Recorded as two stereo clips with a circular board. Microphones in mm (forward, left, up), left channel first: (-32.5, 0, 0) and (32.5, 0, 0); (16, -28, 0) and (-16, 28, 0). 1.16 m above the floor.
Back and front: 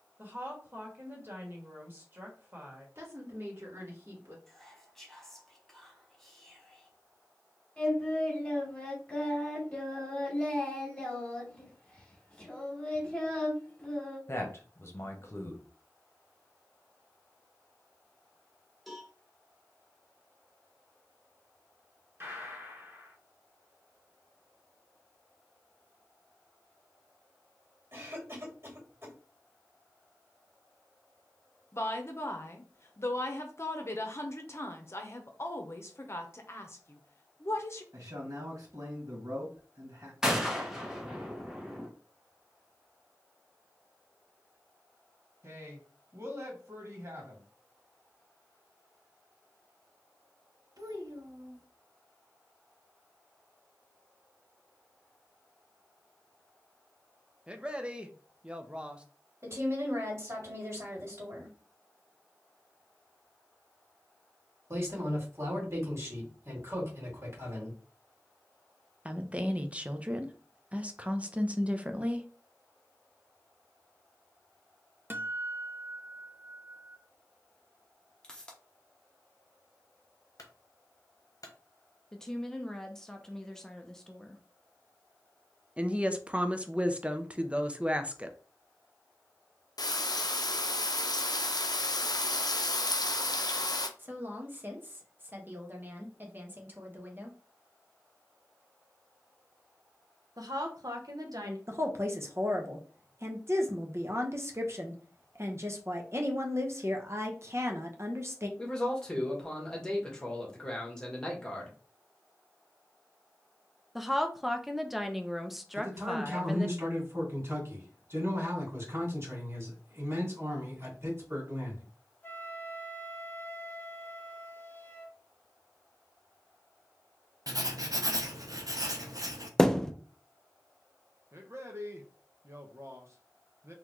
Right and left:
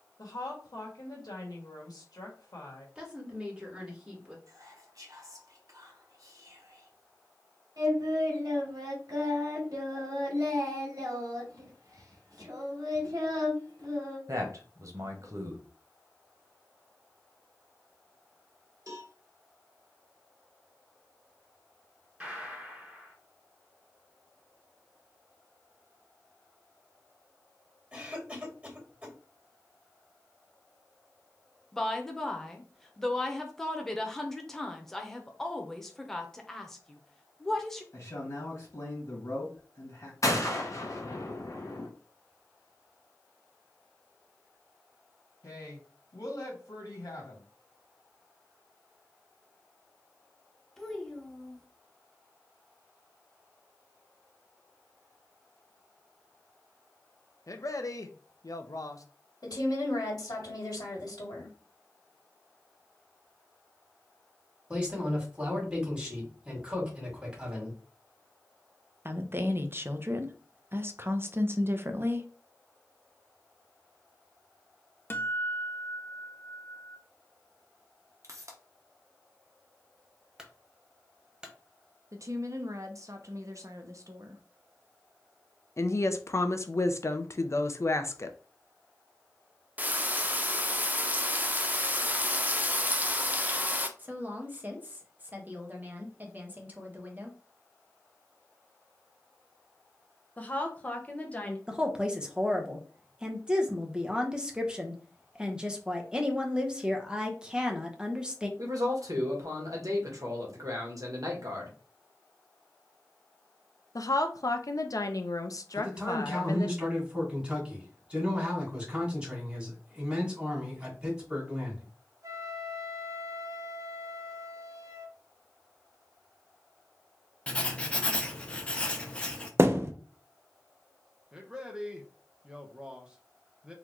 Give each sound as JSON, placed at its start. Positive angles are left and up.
{"t": 0.2, "sound": "a woman speaking", "azimuth_deg": -55, "distance_m": 1.8}
{"t": 3.0, "sound": "a woman speaking", "azimuth_deg": 45, "distance_m": 1.9}
{"t": 4.5, "sound": "whispering", "azimuth_deg": 95, "distance_m": 1.5}
{"t": 7.8, "sound": "singing", "azimuth_deg": 105, "distance_m": 1.8}
{"t": 14.3, "sound": "a man speaking", "azimuth_deg": 135, "distance_m": 1.1}
{"t": 18.9, "sound": "a cowbell", "azimuth_deg": 90, "distance_m": 1.5}
{"t": 22.2, "sound": "a gunshot", "azimuth_deg": 50, "distance_m": 1.5}
{"t": 27.9, "sound": "a cough", "azimuth_deg": 50, "distance_m": 2.5}
{"t": 31.7, "sound": "a woman speaking", "azimuth_deg": -145, "distance_m": 0.9}
{"t": 37.9, "sound": "a man speaking", "azimuth_deg": -25, "distance_m": 1.9}
{"t": 40.2, "sound": "a gunshot", "azimuth_deg": -80, "distance_m": 1.1}
{"t": 45.4, "sound": "a woman speaking", "azimuth_deg": -45, "distance_m": 2.0}
{"t": 50.8, "sound": "a child speaking", "azimuth_deg": 20, "distance_m": 1.1}
{"t": 57.5, "sound": "a man speaking", "azimuth_deg": -70, "distance_m": 0.6}
{"t": 59.4, "sound": "a woman speaking", "azimuth_deg": -45, "distance_m": 2.0}
{"t": 64.7, "sound": "a man speaking", "azimuth_deg": 45, "distance_m": 2.5}
{"t": 69.0, "sound": "a woman speaking", "azimuth_deg": 70, "distance_m": 0.6}
{"t": 75.1, "sound": "a guitar", "azimuth_deg": -40, "distance_m": 0.5}
{"t": 78.2, "sound": "a pop", "azimuth_deg": 105, "distance_m": 1.0}
{"t": 80.4, "sound": "a clunk", "azimuth_deg": -165, "distance_m": 0.9}
{"t": 82.1, "sound": "a woman speaking", "azimuth_deg": 100, "distance_m": 0.6}
{"t": 85.8, "sound": "a woman speaking", "azimuth_deg": -65, "distance_m": 0.5}
{"t": 89.8, "sound": "frying", "azimuth_deg": -175, "distance_m": 0.5}
{"t": 94.0, "sound": "a woman speaking", "azimuth_deg": 60, "distance_m": 1.2}
{"t": 100.4, "sound": "a woman speaking", "azimuth_deg": 5, "distance_m": 0.9}
{"t": 101.7, "sound": "a woman speaking", "azimuth_deg": 45, "distance_m": 0.9}
{"t": 108.6, "sound": "a man speaking", "azimuth_deg": 100, "distance_m": 1.5}
{"t": 114.0, "sound": "a woman speaking", "azimuth_deg": -90, "distance_m": 0.6}
{"t": 115.8, "sound": "a man speaking", "azimuth_deg": 45, "distance_m": 2.5}
{"t": 122.2, "sound": "a flute", "azimuth_deg": 125, "distance_m": 0.6}
{"t": 127.5, "sound": "writing", "azimuth_deg": 10, "distance_m": 0.7}
{"t": 129.6, "sound": "a thud", "azimuth_deg": 100, "distance_m": 0.5}
{"t": 131.3, "sound": "a man speaking", "azimuth_deg": 45, "distance_m": 0.8}